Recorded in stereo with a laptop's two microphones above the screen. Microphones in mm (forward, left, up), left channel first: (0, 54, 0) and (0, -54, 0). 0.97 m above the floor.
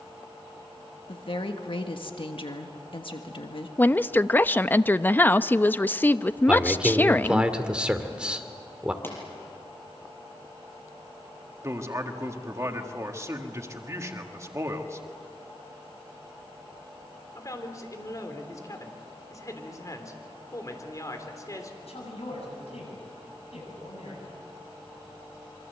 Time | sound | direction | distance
1.1 | a woman speaking | 60° left (ahead or behind) | 1.6 m
3.8 | a woman speaking | 20° left (ahead or behind) | 0.7 m
6.5 | a man speaking | 10° right (ahead or behind) | 2.5 m
9.0 | a pop | 20° left (ahead or behind) | 6 m
11.6 | a man speaking | 30° right (ahead or behind) | 1.6 m
17.4 | a man speaking | 35° left (ahead or behind) | 3.5 m
21.8 | a woman speaking | 85° left | 8.5 m